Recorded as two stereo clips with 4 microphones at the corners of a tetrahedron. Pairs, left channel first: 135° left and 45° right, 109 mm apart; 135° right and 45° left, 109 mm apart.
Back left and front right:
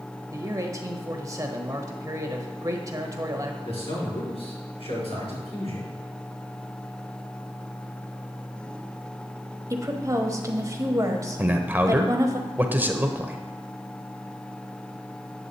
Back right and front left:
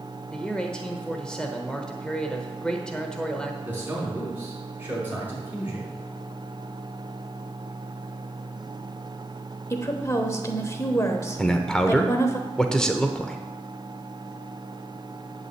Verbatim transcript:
The year eighteen forty-seven marked a period of great territorial activity. The stone hoops showed signs of fusion. He proposed in a few words. And that powder? That one of a what does it look like?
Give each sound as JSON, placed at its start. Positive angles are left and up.
{"t": 0.3, "sound": "a man speaking", "azimuth_deg": -60, "distance_m": 1.2}
{"t": 3.6, "sound": "a man speaking", "azimuth_deg": 120, "distance_m": 4.5}
{"t": 9.7, "sound": "a woman speaking", "azimuth_deg": -85, "distance_m": 1.1}
{"t": 11.4, "sound": "a man speaking", "azimuth_deg": -65, "distance_m": 0.8}